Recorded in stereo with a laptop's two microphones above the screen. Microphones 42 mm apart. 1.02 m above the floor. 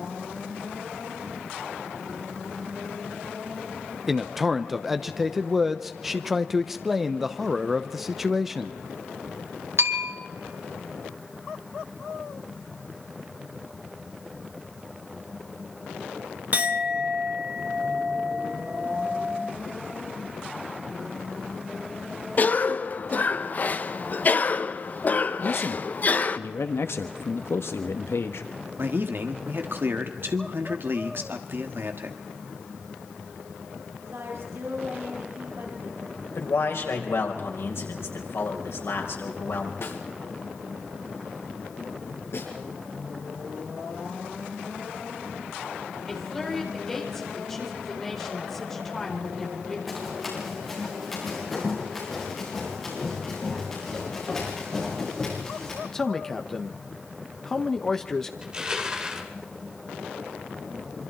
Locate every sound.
4.1 s a man speaking: 5° right (ahead or behind), 0.7 m
9.8 s a bell: 90° right, 3.5 m
16.5 s a clink: 40° right (ahead or behind), 0.9 m
22.4 s a cough: 45° left (ahead or behind), 1.0 m
25.4 s a man speaking: 75° left (ahead or behind), 1.0 m
28.8 s a man speaking: 60° right (ahead or behind), 1.4 m
34.0 s a woman speaking: 85° right, 4 m
36.4 s a man speaking: 85° left, 4 m
39.8 s a snare drum: 80° left, 3.5 m
42.3 s a snare drum: 75° left (ahead or behind), 6.5 m
46.1 s a woman speaking: 5° left (ahead or behind), 3.5 m
49.9 s running footsteps: centre (ahead or behind), 6.5 m; by 55.7 s 10° left (ahead or behind), 11.5 m
55.8 s a man speaking: 10° left (ahead or behind), 1.1 m
58.4 s crushing: 20° right (ahead or behind), 1.6 m